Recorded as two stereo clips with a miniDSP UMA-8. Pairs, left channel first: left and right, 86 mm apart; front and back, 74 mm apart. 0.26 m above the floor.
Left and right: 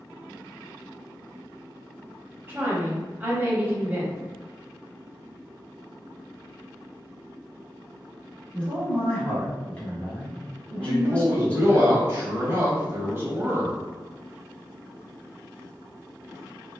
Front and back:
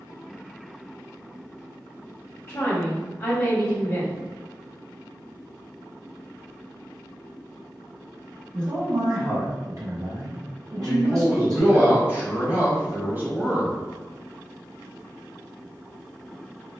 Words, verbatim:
Try me. I may be convinced. With all my heart, returned I. She pulled his bill out, and sure enough, there was a worm.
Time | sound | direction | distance
2.5 | a woman speaking | 40° right | 1.1 m
8.5 | a man speaking | 160° left | 1.8 m
10.8 | a man speaking | 130° right | 1.5 m